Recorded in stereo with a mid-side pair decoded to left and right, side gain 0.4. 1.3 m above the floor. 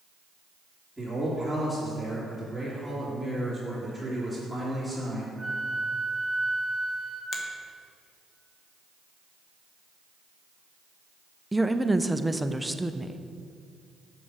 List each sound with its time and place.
1.0 s a man speaking: 5° left, 2.5 m
5.4 s a flute: 25° right, 1.3 m
7.3 s a finger snap: 70° left, 1.0 m
11.5 s a woman speaking: 5° right, 0.5 m